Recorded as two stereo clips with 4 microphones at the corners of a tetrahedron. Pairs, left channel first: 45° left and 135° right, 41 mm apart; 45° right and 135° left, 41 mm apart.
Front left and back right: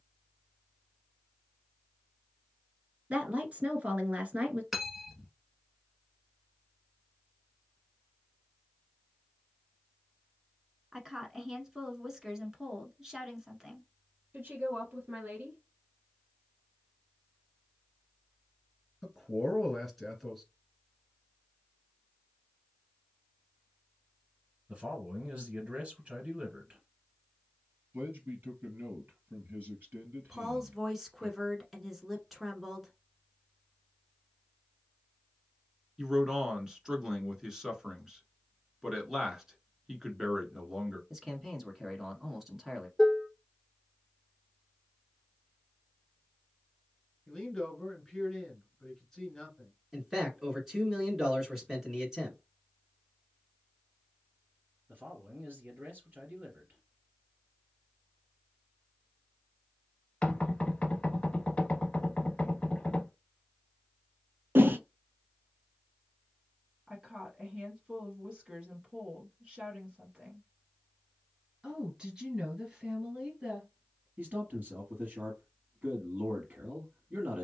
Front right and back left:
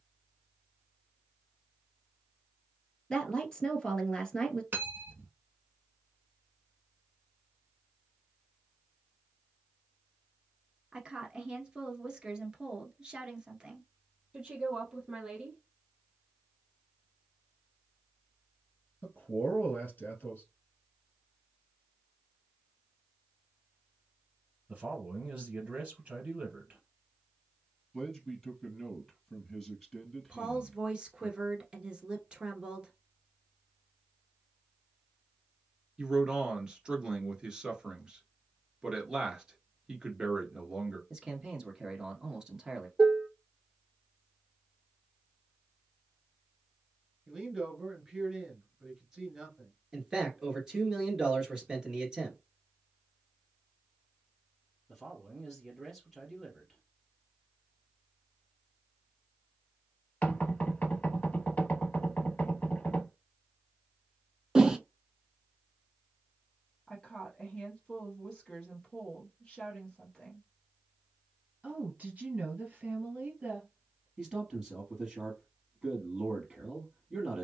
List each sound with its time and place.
3.1 s a woman speaking: 105° right, 1.4 m
4.7 s cutlery clinking: 145° left, 1.4 m
10.9 s a woman speaking: 165° left, 1.1 m
14.3 s a woman speaking: 155° right, 1.8 m
19.0 s a man speaking: 55° right, 2 m
24.7 s a man speaking: straight behind, 2 m
27.9 s a man speaking: 125° right, 2.5 m
30.3 s a woman speaking: 150° left, 1.2 m
36.0 s a man speaking: 170° left, 1.2 m
41.1 s a man speaking: 160° left, 1.1 m
43.0 s dishes clattering: 130° left, 0.9 m
47.3 s a man speaking: 95° left, 1.7 m
49.9 s a man speaking: straight behind, 1.7 m
54.9 s a man speaking: 135° right, 2.5 m
60.2 s knocking: 10° right, 1.2 m
64.5 s a whoosh: 150° right, 0.5 m
66.9 s a woman speaking: 100° right, 1.7 m
71.6 s a woman speaking: 165° left, 2 m
74.2 s a man speaking: 150° right, 2.5 m